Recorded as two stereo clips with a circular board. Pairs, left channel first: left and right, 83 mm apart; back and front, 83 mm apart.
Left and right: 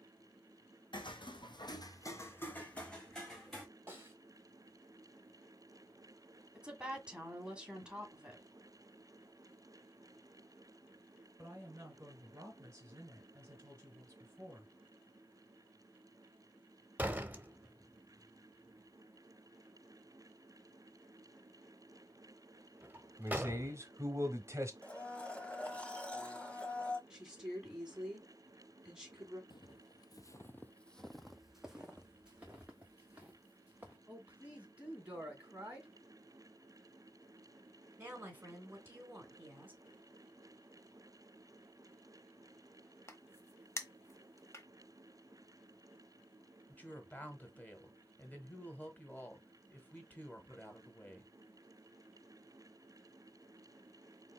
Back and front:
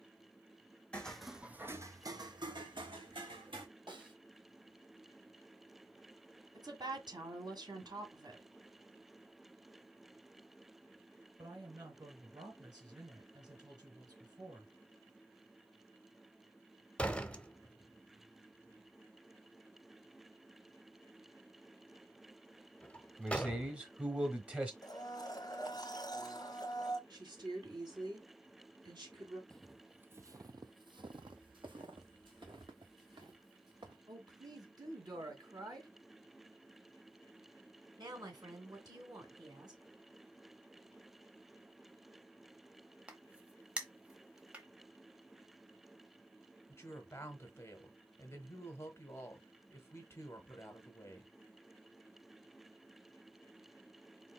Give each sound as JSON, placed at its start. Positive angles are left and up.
{"t": 0.9, "sound": "footsteps", "azimuth_deg": 105, "distance_m": 0.9}
{"t": 3.9, "sound": "a snare drum", "azimuth_deg": -25, "distance_m": 2.5}
{"t": 6.5, "sound": "a woman speaking", "azimuth_deg": -15, "distance_m": 1.7}
{"t": 11.4, "sound": "a woman speaking", "azimuth_deg": -35, "distance_m": 2.5}
{"t": 17.0, "sound": "a door slam", "azimuth_deg": -125, "distance_m": 0.6}
{"t": 23.2, "sound": "a man speaking", "azimuth_deg": -60, "distance_m": 1.2}
{"t": 24.8, "sound": "a blender", "azimuth_deg": 160, "distance_m": 0.7}
{"t": 27.1, "sound": "a woman speaking", "azimuth_deg": -10, "distance_m": 3.0}
{"t": 29.5, "sound": "footsteps", "azimuth_deg": 100, "distance_m": 0.6}
{"t": 34.1, "sound": "a man speaking", "azimuth_deg": -20, "distance_m": 2.5}
{"t": 38.0, "sound": "a woman speaking", "azimuth_deg": -25, "distance_m": 3.0}
{"t": 43.1, "sound": "a crack", "azimuth_deg": 65, "distance_m": 0.9}
{"t": 46.7, "sound": "a woman speaking", "azimuth_deg": 145, "distance_m": 1.2}